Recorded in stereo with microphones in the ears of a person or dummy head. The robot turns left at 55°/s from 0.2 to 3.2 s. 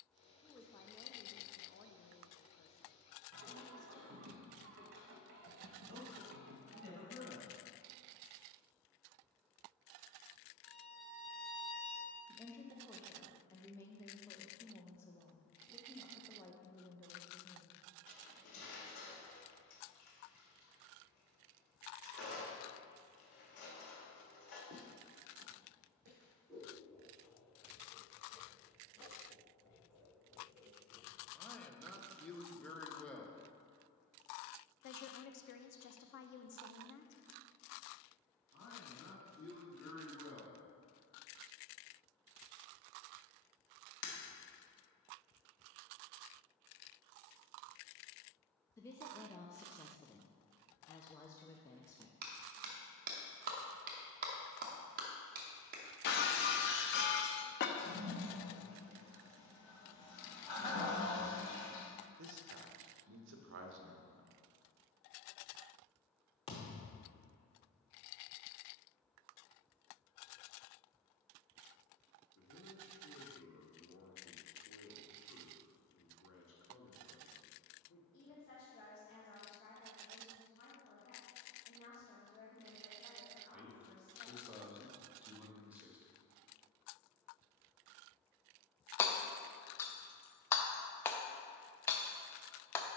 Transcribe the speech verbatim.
He was primarily used in ordinary purpose, administering injection. Okay, I never heard of it. He entered the courtyard and remained there for a few moments alone, looking up at the light in the window of the room. I am not feeling very well. Does your own experience justify you in saying that? I am not feeling very well. The visit went off successfully, as was to have been expected. This couch needs a prize number. The village treasurer wore a coiled skirt and grass-colored glasses. Even such drugs as are prescribed by physicians have harmful effects, and mouse stones are recommended as leather for Eight, officers' six scales. thousand two hundred and sixty.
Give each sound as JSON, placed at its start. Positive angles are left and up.
{"t": 0.4, "sound": "a woman speaking", "azimuth_deg": 175, "distance_m": 0.5}
{"t": 3.3, "sound": "singing", "side_deg": -60, "distance_m": 0.8}
{"t": 5.9, "sound": "a man speaking", "side_deg": -60, "distance_m": 2.5}
{"t": 10.6, "sound": "a violin", "side_deg": 0, "distance_m": 0.6}
{"t": 12.3, "sound": "a woman speaking", "side_deg": 15, "distance_m": 0.9}
{"t": 18.1, "sound": "cutlery clinking", "side_deg": 75, "distance_m": 1.6}
{"t": 24.7, "sound": "footsteps", "side_deg": -30, "distance_m": 2.0}
{"t": 26.5, "sound": "scissors", "side_deg": -5, "distance_m": 1.8}
{"t": 31.4, "sound": "a man speaking", "side_deg": 5, "distance_m": 0.9}
{"t": 34.8, "sound": "a woman speaking", "side_deg": 65, "distance_m": 0.6}
{"t": 38.5, "sound": "a man speaking", "side_deg": 80, "distance_m": 1.8}
{"t": 44.0, "sound": "breaking glass", "side_deg": 60, "distance_m": 1.3}
{"t": 48.8, "sound": "a woman speaking", "side_deg": 15, "distance_m": 0.5}
{"t": 52.2, "sound": "a clap", "side_deg": -50, "distance_m": 0.8}
{"t": 56.0, "sound": "breaking glass", "side_deg": 55, "distance_m": 0.6}
{"t": 57.8, "sound": "a toilet flushing", "side_deg": 25, "distance_m": 2.5}
{"t": 62.2, "sound": "a man speaking", "side_deg": -70, "distance_m": 0.8}
{"t": 66.5, "sound": "a thud", "side_deg": 35, "distance_m": 0.9}
{"t": 72.3, "sound": "a man speaking", "side_deg": 85, "distance_m": 1.5}
{"t": 78.1, "sound": "a woman speaking", "side_deg": 55, "distance_m": 2.0}
{"t": 83.5, "sound": "a man speaking", "side_deg": -10, "distance_m": 1.4}
{"t": 89.0, "sound": "hammering", "side_deg": 15, "distance_m": 0.5}